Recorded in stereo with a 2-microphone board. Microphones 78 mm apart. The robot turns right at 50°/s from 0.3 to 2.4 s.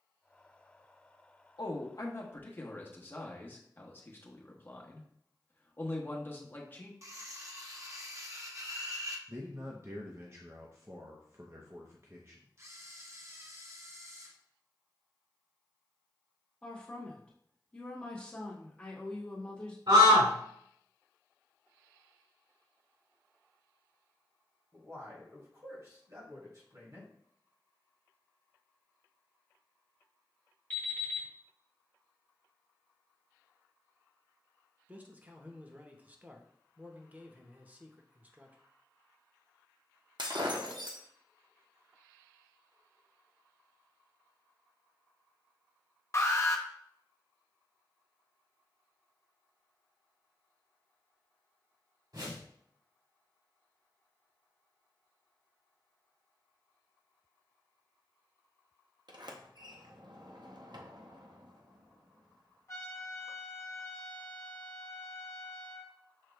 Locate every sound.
1.6 s a man speaking: 65° left (ahead or behind), 1.1 m; by 6.9 s 25° left (ahead or behind), 1.1 m
7.0 s cutlery clinking: 40° right (ahead or behind), 0.6 m
9.3 s a man speaking: 40° right (ahead or behind), 0.7 m
12.6 s a camera shutter: 40° right (ahead or behind), 0.7 m
16.6 s a woman speaking: 15° left (ahead or behind), 1.8 m
19.9 s a scream: 80° right, 2.5 m
24.7 s a man speaking: 45° right (ahead or behind), 2 m
30.7 s an alarm clock: 20° left (ahead or behind), 2.5 m
34.9 s a man speaking: 20° right (ahead or behind), 0.8 m
40.2 s breaking glass: 75° right (ahead or behind), 0.8 m
46.1 s an alarm: 40° left (ahead or behind), 0.8 m
52.1 s a whoosh: 65° right (ahead or behind), 2 m
59.1 s a sliding door: 65° right (ahead or behind), 0.7 m
62.7 s a trumpet: 40° left (ahead or behind), 1.4 m